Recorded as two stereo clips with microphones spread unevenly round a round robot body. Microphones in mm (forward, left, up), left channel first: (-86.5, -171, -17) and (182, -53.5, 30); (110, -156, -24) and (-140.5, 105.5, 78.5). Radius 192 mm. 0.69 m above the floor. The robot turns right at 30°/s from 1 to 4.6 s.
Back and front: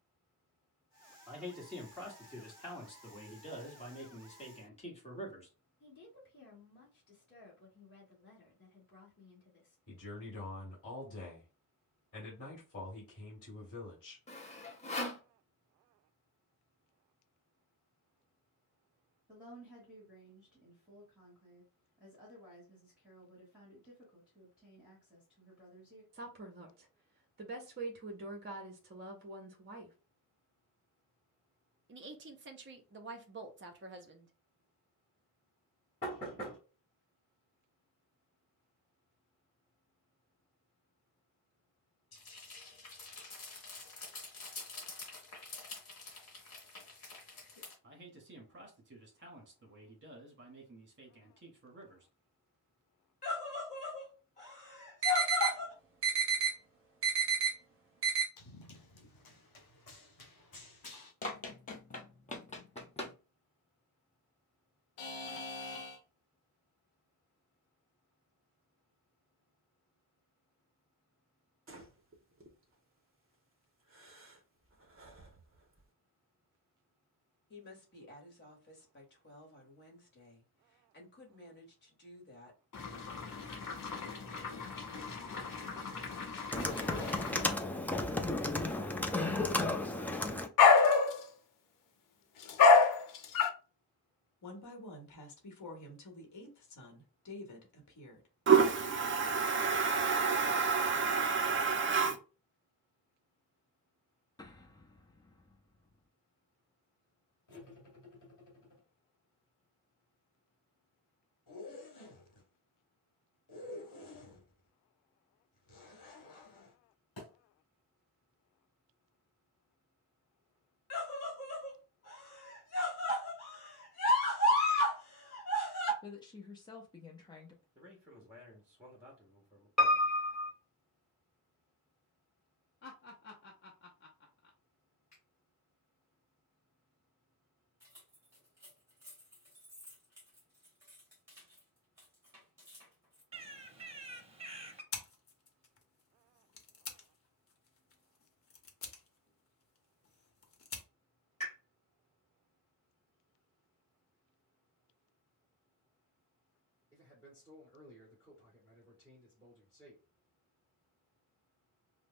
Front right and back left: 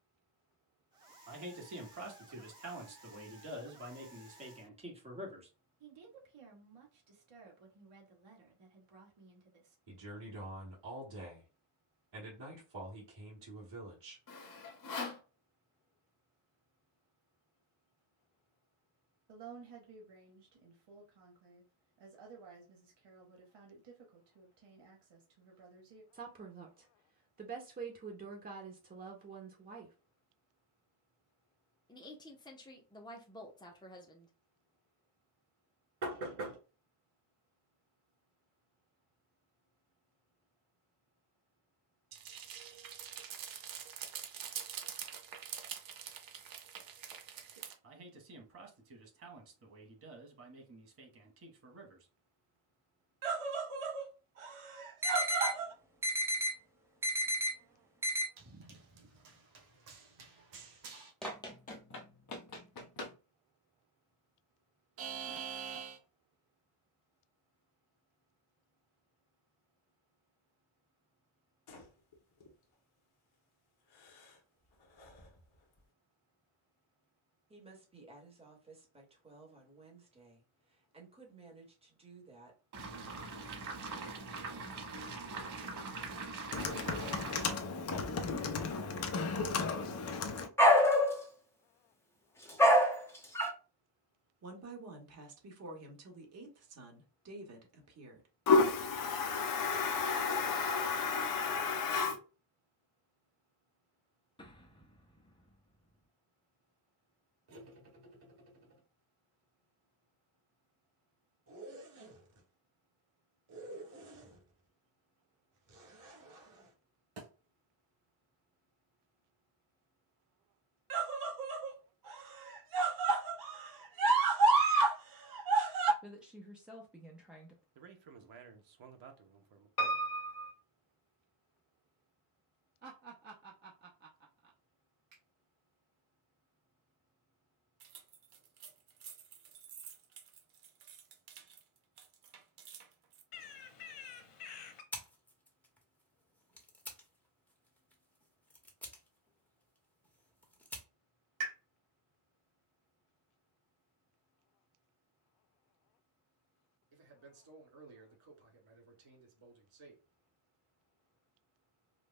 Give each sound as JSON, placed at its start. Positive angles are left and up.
{"t": 1.3, "sound": "a man speaking", "azimuth_deg": 120, "distance_m": 1.2}
{"t": 5.8, "sound": "a woman speaking", "azimuth_deg": 150, "distance_m": 1.5}
{"t": 9.9, "sound": "a man speaking", "azimuth_deg": 155, "distance_m": 1.8}
{"t": 14.3, "sound": "sawing", "azimuth_deg": -85, "distance_m": 1.0}
{"t": 19.3, "sound": "a woman speaking", "azimuth_deg": 115, "distance_m": 1.1}
{"t": 26.1, "sound": "a woman speaking", "azimuth_deg": 60, "distance_m": 0.6}
{"t": 31.9, "sound": "a woman speaking", "azimuth_deg": -10, "distance_m": 0.6}
{"t": 36.0, "sound": "knocking", "azimuth_deg": 125, "distance_m": 2.0}
{"t": 42.1, "sound": "frying", "azimuth_deg": 150, "distance_m": 0.7}
{"t": 47.8, "sound": "a man speaking", "azimuth_deg": 75, "distance_m": 0.9}
{"t": 53.2, "sound": "a scream", "azimuth_deg": 135, "distance_m": 1.3}
{"t": 55.0, "sound": "an alarm", "azimuth_deg": 30, "distance_m": 1.0}
{"t": 58.4, "sound": "running footsteps", "azimuth_deg": 180, "distance_m": 1.7}
{"t": 61.2, "sound": "running footsteps", "azimuth_deg": 170, "distance_m": 0.7}
{"t": 65.0, "sound": "a buzzer", "azimuth_deg": -170, "distance_m": 0.6}
{"t": 71.7, "sound": "breathing", "azimuth_deg": -30, "distance_m": 0.9}
{"t": 77.5, "sound": "a woman speaking", "azimuth_deg": -140, "distance_m": 1.2}
{"t": 82.7, "sound": "boiling", "azimuth_deg": 155, "distance_m": 1.0}
{"t": 86.5, "sound": "typing on a keyboard", "azimuth_deg": -75, "distance_m": 0.5}
{"t": 90.6, "sound": "a dog barking", "azimuth_deg": -135, "distance_m": 0.7}
{"t": 94.4, "sound": "a woman speaking", "azimuth_deg": -170, "distance_m": 1.1}
{"t": 98.5, "sound": "a toilet flushing", "azimuth_deg": -30, "distance_m": 0.6}
{"t": 104.4, "sound": "an explosion", "azimuth_deg": -95, "distance_m": 0.6}
{"t": 107.5, "sound": "cutlery clinking", "azimuth_deg": 165, "distance_m": 1.7}
{"t": 111.5, "sound": "a zipper", "azimuth_deg": 165, "distance_m": 1.9}
{"t": 117.2, "sound": "a thud", "azimuth_deg": 150, "distance_m": 2.0}
{"t": 120.9, "sound": "a scream", "azimuth_deg": 170, "distance_m": 1.0}
{"t": 126.0, "sound": "a woman speaking", "azimuth_deg": -110, "distance_m": 0.6}
{"t": 127.8, "sound": "a man speaking", "azimuth_deg": 120, "distance_m": 0.6}
{"t": 129.8, "sound": "a piano", "azimuth_deg": -70, "distance_m": 1.6}
{"t": 132.8, "sound": "laughter", "azimuth_deg": -155, "distance_m": 0.8}
{"t": 135.1, "sound": "a finger snap", "azimuth_deg": 135, "distance_m": 2.5}
{"t": 137.8, "sound": "keys jangling", "azimuth_deg": 115, "distance_m": 0.8}
{"t": 143.3, "sound": "a bird", "azimuth_deg": -40, "distance_m": 0.8}
{"t": 144.9, "sound": "scissors", "azimuth_deg": -125, "distance_m": 0.9}
{"t": 151.4, "sound": "a pop", "azimuth_deg": 135, "distance_m": 1.5}
{"t": 156.9, "sound": "a man speaking", "azimuth_deg": 125, "distance_m": 2.0}